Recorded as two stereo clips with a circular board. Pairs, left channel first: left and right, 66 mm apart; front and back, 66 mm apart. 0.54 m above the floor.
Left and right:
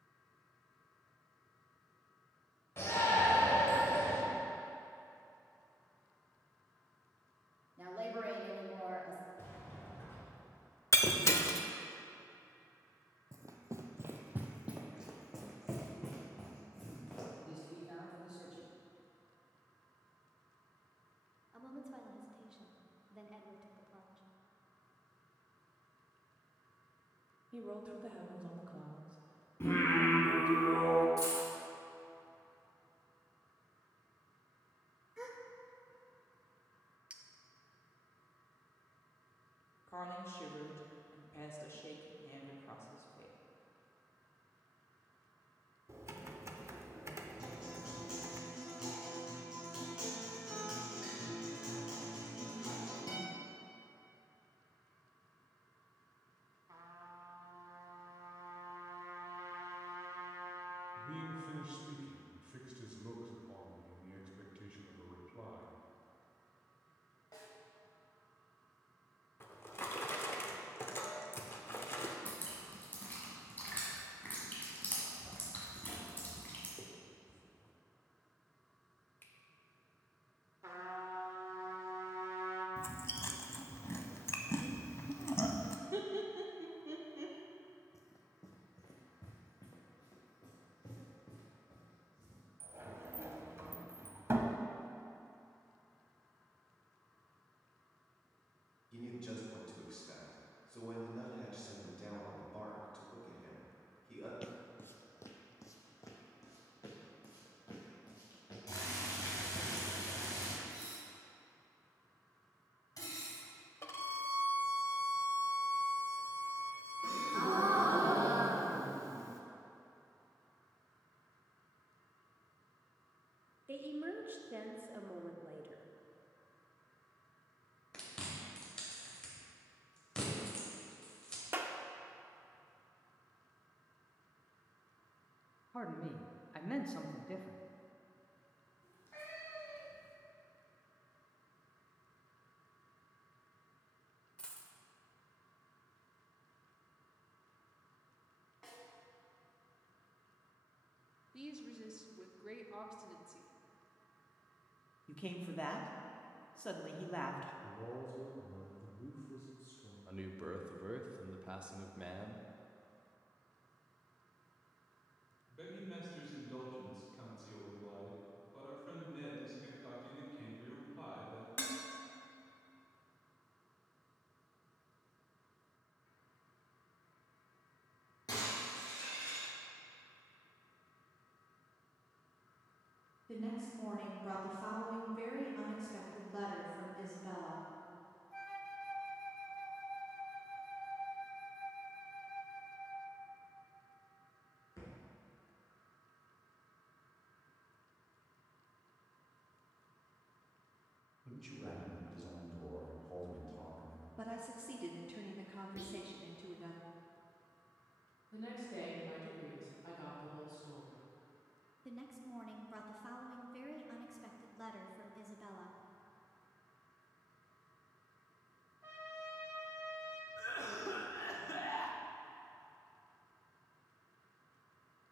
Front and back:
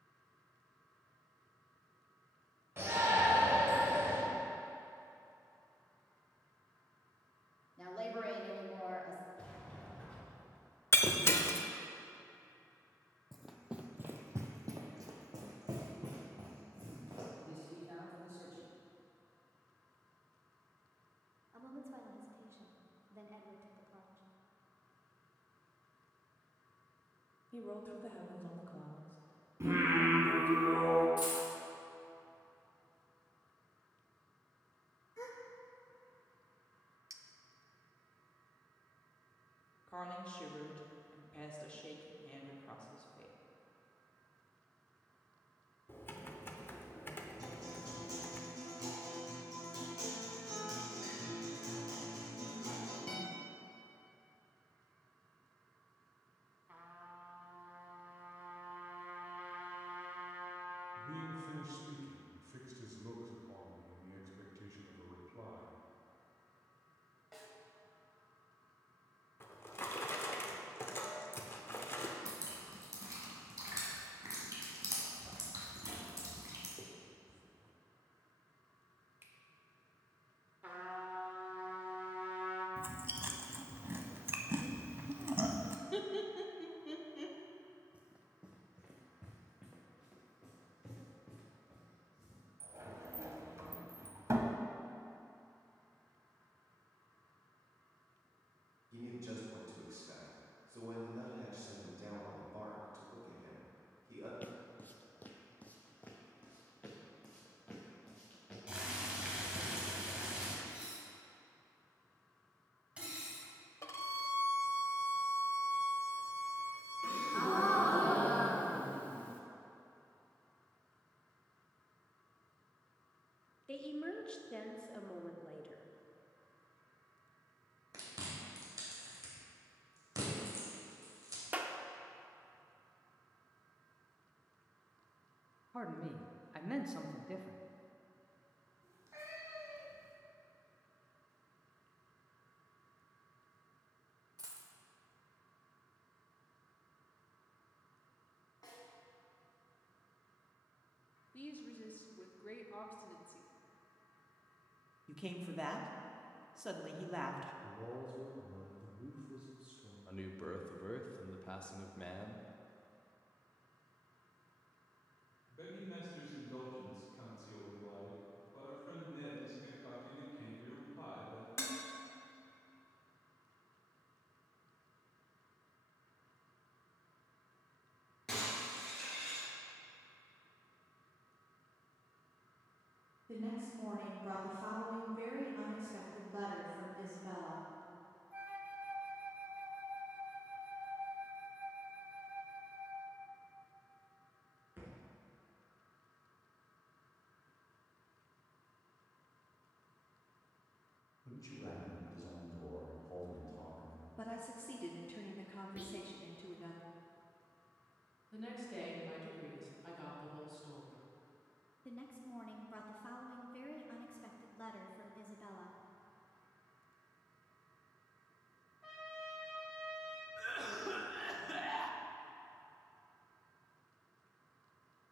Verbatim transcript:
Now laboring anymore. Please be found for the surgeon. A moment's silent hesitation. Then Edward took the plunge. He rolled through the heavens on the clouds. Carling shivered and passed a shaking hand across his face. Being finished speaking, he fixed his looks upon me in the expectation of a reply. He knew just what to expect, so when the nuthatch set him down on the bark to look at him, he uttered. They emerged thence a moment later. Pardon me, I meant something different. These resist with great obstinacy. You came for that? Suddenly he laughed. The walls were blood, the roof was its strength. A new birth of earth and the passing of man. Begging master's indulgence, Counsel replied, but our friend Ned is concocting a kangaroo pie that... The next morning brought the following very unexpected letter from Isabella. Wouldn't you rather his own door, hold and talk? But I succeeded in turning the conversation into another. The next day, by degrees, I got the whole story. The next morning brought the following very unexpected letter from Isabella.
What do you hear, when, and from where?
2.8 s a shout: 135° left, 1.8 m
7.8 s a woman speaking: 60° right, 1.3 m
9.4 s a sliding door: 65° left, 1.4 m
10.9 s breaking glass: 50° left, 0.6 m
13.3 s running footsteps: 85° right, 0.9 m; by 17.3 s 175° left, 3 m
17.4 s a man speaking: 160° right, 1.8 m
21.5 s a woman speaking: 165° right, 0.9 m
27.5 s a woman speaking: 35° right, 1.0 m
29.6 s singing: 140° left, 1.4 m
31.2 s a dropped coin: 115° right, 3 m
35.2 s a gasp: 10° right, 1.1 m
37.1 s a clink: 160° right, 0.5 m
39.9 s a woman speaking: 65° left, 1.1 m
45.9 s typing on a keyboard: 55° right, 0.6 m
47.4 s a guitar: 170° right, 3 m
53.1 s a guitar: 75° left, 2.5 m
56.7 s a trumpet: 115° right, 0.8 m
61.0 s a man speaking: 160° right, 1.6 m
67.3 s a snare drum: 90° left, 1.6 m
69.4 s a drawer: 45° left, 0.8 m
72.2 s dripping: 150° left, 2 m
76.8 s a finger snap: 135° left, 1.0 m
80.6 s a trumpet: 120° right, 1.1 m
82.8 s chewing: 130° left, 0.6 m
85.9 s laughter: 85° right, 1.1 m
87.9 s running footsteps: 115° left, 0.9 m; by 92.5 s 100° left, 4 m
92.6 s a sliding door: 140° right, 0.8 m
98.9 s a man speaking: 165° left, 3 m
104.4 s footsteps: 25° left, 0.5 m; by 108.6 s 70° left, 3 m
108.7 s boiling: 105° left, 1.9 m
110.7 s dishes clattering: 110° left, 2 m
113.8 s a violin: 45° left, 0.6 m
117.0 s a gasp: 65° right, 1.0 m
123.7 s a woman speaking: 65° right, 0.7 m
127.9 s chewing: 165° left, 2 m
131.5 s a clap: 125° right, 0.6 m
135.7 s a man speaking: 125° left, 0.6 m
138.8 s a cat meowing: 140° left, 1.6 m
144.4 s a dropped coin: 165° left, 0.8 m
148.6 s a snare drum: 5° left, 2 m
151.3 s a woman speaking: 25° right, 0.7 m
155.1 s a man speaking: 115° left, 0.7 m
157.6 s a man speaking: 115° left, 0.9 m
160.1 s a man speaking: 45° right, 0.6 m
165.5 s a man speaking: 5° left, 2.5 m
171.6 s dishes clattering: 35° left, 0.9 m
178.3 s breaking glass: 85° left, 3 m
183.3 s a woman speaking: 170° left, 1.1 m
188.3 s a flute: 160° left, 0.6 m
194.8 s a thud: 125° left, 2.5 m
201.2 s a man speaking: 10° left, 2.5 m
204.2 s a woman speaking: 35° right, 0.7 m
205.8 s whispering: 120° right, 1.1 m
208.3 s a woman speaking: 85° left, 2.5 m
211.8 s a woman speaking: 10° right, 0.6 m
218.8 s a trumpet: 100° right, 1.6 m
220.4 s a cough: 95° left, 0.9 m